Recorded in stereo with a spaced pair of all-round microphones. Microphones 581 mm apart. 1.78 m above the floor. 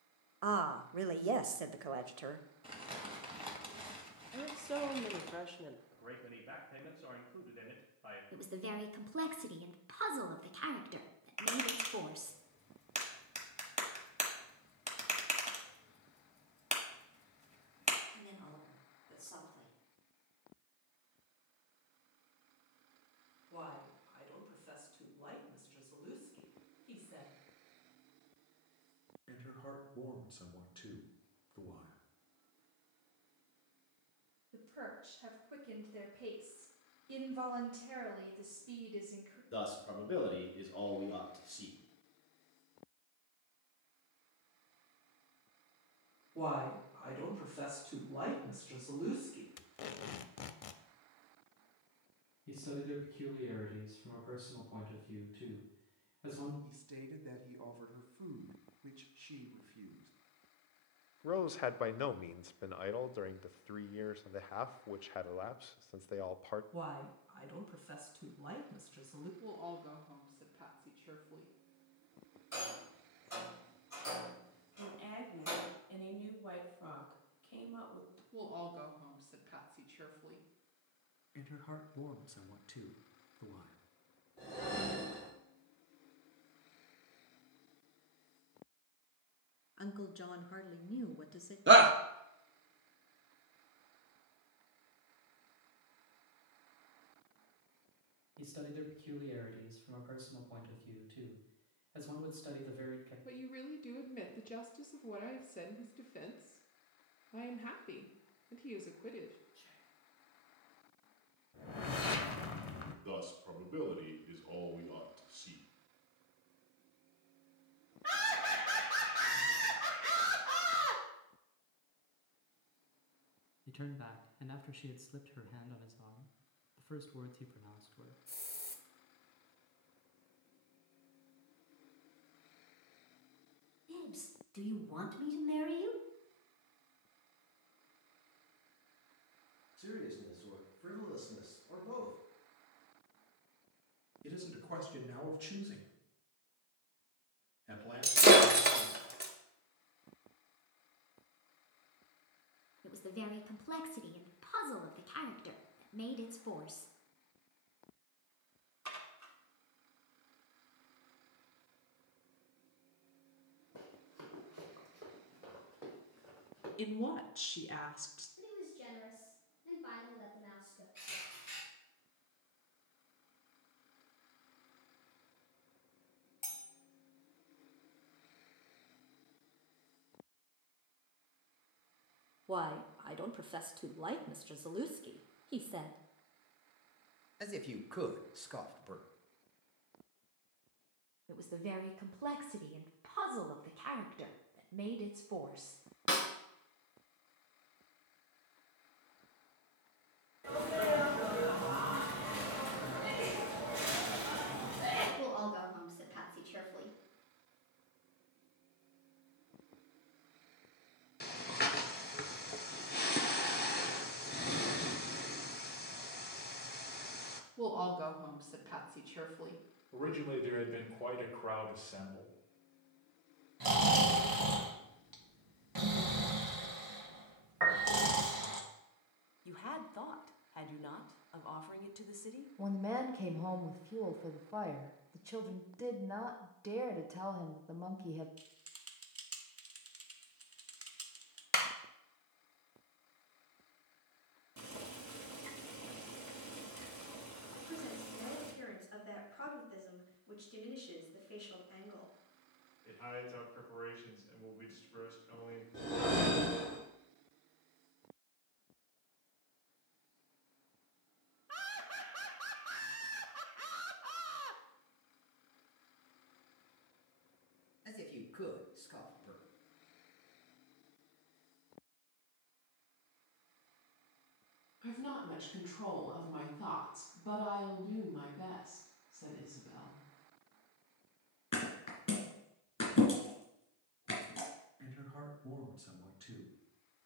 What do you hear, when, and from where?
0.4 s a woman speaking: 85° right, 0.7 m
2.6 s crumpling: 10° right (ahead or behind), 1.1 m
4.3 s a woman speaking: centre (ahead or behind), 0.6 m
5.9 s a man speaking: 65° right (ahead or behind), 1.5 m
8.3 s a woman speaking: 25° right (ahead or behind), 0.8 m
11.4 s tapping: 10° right (ahead or behind), 1.1 m
18.1 s a woman speaking: 30° left (ahead or behind), 4 m
23.5 s a woman speaking: 25° left (ahead or behind), 4 m
29.3 s a man speaking: 10° left (ahead or behind), 1.7 m
34.5 s a woman speaking: 65° right (ahead or behind), 1.2 m
39.5 s a man speaking: 20° left (ahead or behind), 1.5 m
46.4 s a woman speaking: 15° left (ahead or behind), 4 m
49.6 s tape being pulled: 70° left (ahead or behind), 0.5 m
52.5 s a man speaking: 35° left (ahead or behind), 1.9 m
56.6 s a woman speaking: 45° right (ahead or behind), 0.9 m
61.2 s a man speaking: 80° left, 0.5 m
66.7 s a woman speaking: 20° right (ahead or behind), 1.6 m
69.4 s a woman speaking: 10° right (ahead or behind), 0.9 m
72.5 s a rattle: 30° left (ahead or behind), 4 m
74.8 s a woman speaking: 40° left (ahead or behind), 3.5 m
78.3 s a woman speaking: 20° right (ahead or behind), 1.5 m
81.3 s a man speaking: 35° left (ahead or behind), 0.7 m
84.4 s a whoosh: 10° left (ahead or behind), 4 m
89.8 s a woman speaking: 25° left (ahead or behind), 0.5 m
91.7 s a shout: 20° right (ahead or behind), 0.6 m
98.4 s a man speaking: 55° right (ahead or behind), 1.7 m
103.2 s a woman speaking: 15° left (ahead or behind), 0.8 m
109.5 s whispering: 20° left (ahead or behind), 1.9 m
111.5 s a whoosh: 55° left (ahead or behind), 0.7 m
113.0 s a man speaking: 35° right (ahead or behind), 1.5 m
118.0 s laughter: 40° right (ahead or behind), 2.0 m
123.7 s a man speaking: 25° left (ahead or behind), 0.7 m
128.3 s a hiss: 20° left (ahead or behind), 0.6 m
133.9 s a woman speaking: 35° left (ahead or behind), 2.5 m
139.8 s a man speaking: 25° left (ahead or behind), 2 m
144.2 s a man speaking: 15° right (ahead or behind), 3 m
148.0 s breaking glass: 15° right (ahead or behind), 1.0 m
152.8 s a woman speaking: 25° left (ahead or behind), 0.6 m
158.8 s dishes clattering: 30° right (ahead or behind), 1.1 m
163.8 s running footsteps: 40° right (ahead or behind), 3 m; by 166.7 s 5° left (ahead or behind), 5 m
166.8 s a woman speaking: 20° left (ahead or behind), 0.8 m
168.4 s a woman speaking: 55° left (ahead or behind), 1.7 m
170.9 s a camera shutter: 20° left (ahead or behind), 4 m
176.4 s cutlery clinking: 35° left (ahead or behind), 1.1 m
182.5 s a woman speaking: 10° right (ahead or behind), 0.5 m
187.4 s a man speaking: centre (ahead or behind), 0.8 m
191.3 s a woman speaking: 85° right, 0.8 m
196.1 s a snare drum: 20° left (ahead or behind), 1.2 m
200.4 s a sneeze: 60° right (ahead or behind), 2.5 m
205.2 s a woman speaking: 10° left (ahead or behind), 4 m
211.2 s breathing: 20° left (ahead or behind), 0.6 m
217.6 s a woman speaking: 5° right (ahead or behind), 1.9 m
219.9 s a man speaking: 15° left (ahead or behind), 2 m
223.6 s snoring: 40° right (ahead or behind), 1.2 m
227.6 s a piano: 65° right (ahead or behind), 1.4 m
229.4 s a woman speaking: 50° left (ahead or behind), 0.7 m
232.6 s a woman speaking: 5° right (ahead or behind), 0.9 m
238.4 s typing on a keyboard: 25° right (ahead or behind), 0.6 m
241.5 s a clap: 15° left (ahead or behind), 0.9 m
244.6 s boiling: 30° right (ahead or behind), 1.2 m
247.5 s a woman speaking: 20° left (ahead or behind), 3.5 m
252.8 s a man speaking: 5° left (ahead or behind), 3.5 m
255.7 s a whoosh: 5° left (ahead or behind), 4 m
261.5 s laughter: 25° right (ahead or behind), 0.6 m
267.9 s a man speaking: 45° left (ahead or behind), 2 m
274.8 s a woman speaking: 35° left (ahead or behind), 3 m
281.5 s a thud: 35° left (ahead or behind), 2.5 m
284.8 s a man speaking: 10° right (ahead or behind), 3.5 m